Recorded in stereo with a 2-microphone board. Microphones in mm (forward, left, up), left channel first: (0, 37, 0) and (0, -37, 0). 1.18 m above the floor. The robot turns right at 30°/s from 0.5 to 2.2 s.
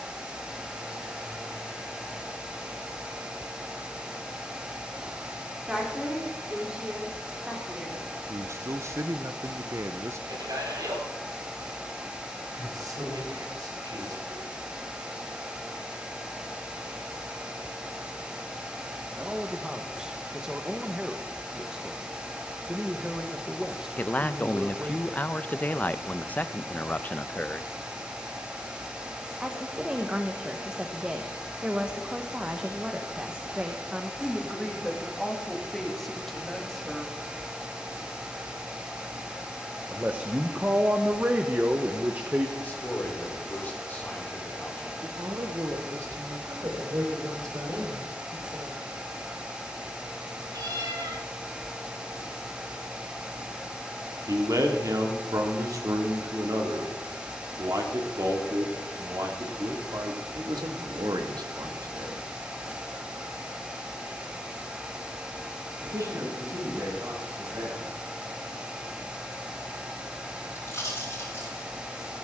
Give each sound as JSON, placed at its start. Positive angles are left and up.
{"t": 5.7, "sound": "a woman speaking", "side_deg": -10, "distance_m": 3.0}
{"t": 8.3, "sound": "a man speaking", "side_deg": -40, "distance_m": 0.7}
{"t": 10.3, "sound": "a man speaking", "side_deg": -65, "distance_m": 6.0}
{"t": 12.5, "sound": "a man speaking", "side_deg": -70, "distance_m": 8.5}
{"t": 19.1, "sound": "a man speaking", "side_deg": -10, "distance_m": 1.0}
{"t": 24.0, "sound": "a man speaking", "side_deg": 25, "distance_m": 0.6}
{"t": 29.4, "sound": "a woman speaking", "side_deg": -15, "distance_m": 1.1}
{"t": 34.2, "sound": "a woman speaking", "side_deg": 5, "distance_m": 2.5}
{"t": 39.9, "sound": "a man speaking", "side_deg": -25, "distance_m": 0.9}
{"t": 42.6, "sound": "a man speaking", "side_deg": 25, "distance_m": 3.5}
{"t": 45.0, "sound": "a woman speaking", "side_deg": -45, "distance_m": 1.2}
{"t": 46.5, "sound": "a woman speaking", "side_deg": -55, "distance_m": 4.0}
{"t": 50.5, "sound": "a cat meowing", "side_deg": -75, "distance_m": 5.0}
{"t": 54.3, "sound": "a man speaking", "side_deg": -55, "distance_m": 2.0}
{"t": 60.4, "sound": "a man speaking", "side_deg": -75, "distance_m": 1.7}
{"t": 65.8, "sound": "a man speaking", "side_deg": -55, "distance_m": 6.5}
{"t": 70.5, "sound": "a pop", "side_deg": 40, "distance_m": 7.5}